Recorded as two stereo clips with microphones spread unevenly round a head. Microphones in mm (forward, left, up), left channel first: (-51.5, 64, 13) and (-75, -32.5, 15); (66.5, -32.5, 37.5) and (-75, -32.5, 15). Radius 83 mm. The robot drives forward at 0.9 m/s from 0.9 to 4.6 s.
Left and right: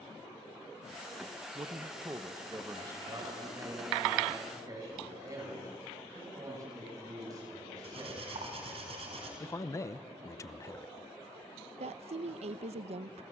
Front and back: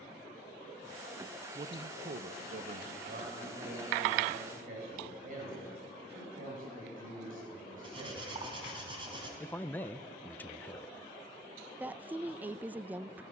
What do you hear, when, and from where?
1.6 s a man speaking: 155° right, 0.7 m; by 2.9 s 170° right, 1.8 m
3.0 s a man speaking: 150° right, 5.5 m; by 8.2 s 155° right, 7 m
7.8 s cutlery clinking: 125° right, 5 m
9.4 s a man speaking: 85° left, 0.8 m
11.8 s a woman speaking: 105° right, 0.7 m